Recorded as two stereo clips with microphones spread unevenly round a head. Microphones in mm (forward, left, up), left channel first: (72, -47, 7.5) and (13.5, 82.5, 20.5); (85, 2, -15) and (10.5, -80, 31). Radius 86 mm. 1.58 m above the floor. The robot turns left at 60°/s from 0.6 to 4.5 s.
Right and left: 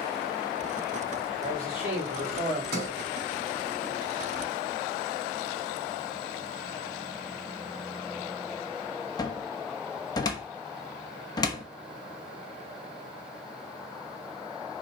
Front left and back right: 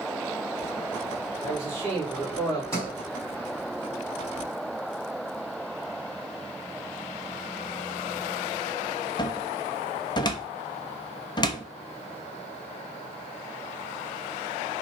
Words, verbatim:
That was a shame before.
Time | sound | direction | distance
1.4 | a man speaking | 170° right | 4 m
2.7 | a sliding door | 130° left | 3 m
9.2 | a cupboard door | 15° right | 1.0 m